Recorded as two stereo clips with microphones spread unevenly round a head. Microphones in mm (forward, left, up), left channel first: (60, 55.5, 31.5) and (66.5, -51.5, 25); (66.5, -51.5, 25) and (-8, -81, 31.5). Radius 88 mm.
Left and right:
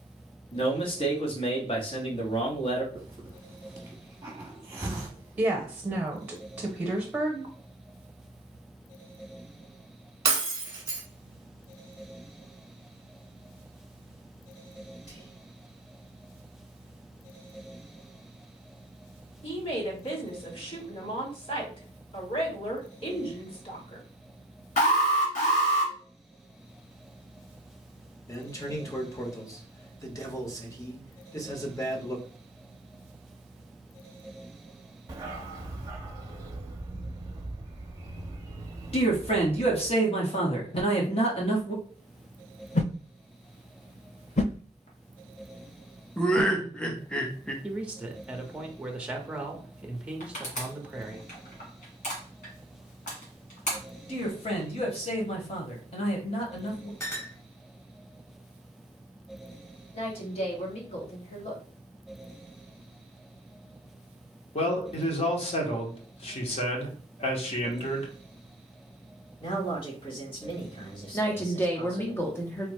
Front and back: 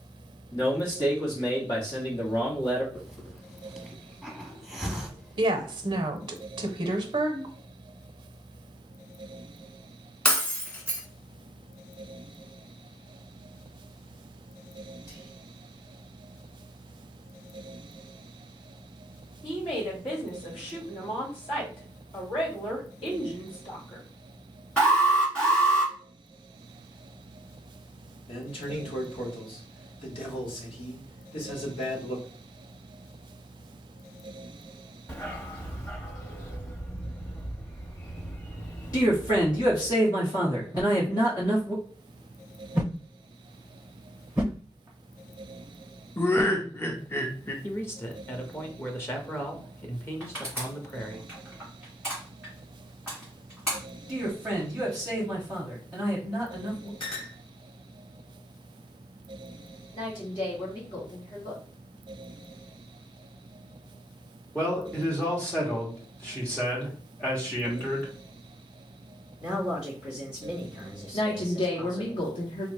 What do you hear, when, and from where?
0.5 s a man speaking: 65° left, 1.2 m
3.0 s a hiss: 65° right, 1.1 m
5.4 s a woman speaking: 160° right, 0.7 m
10.2 s breaking glass: 45° right, 1.0 m
15.1 s whispering: 70° left, 2.5 m
19.4 s a woman speaking: 60° left, 1.6 m
24.8 s an alarm: 105° left, 1.7 m
28.3 s a man speaking: 30° left, 1.0 m
35.1 s a dog barking: 40° right, 0.8 m
38.9 s a man speaking: 70° left, 1.3 m
40.7 s a whoosh: 120° left, 0.7 m
46.2 s laughter: 10° left, 0.7 m
47.6 s a man speaking: 15° right, 0.8 m
50.2 s crushing: 105° left, 1.4 m
54.1 s a man speaking: 115° left, 1.0 m
57.0 s a clink: 25° left, 0.8 m
59.9 s a woman speaking: 75° left, 1.5 m
64.5 s a man speaking: 95° left, 0.9 m
69.4 s a man speaking: 55° left, 1.7 m
71.1 s a woman speaking: 20° left, 0.7 m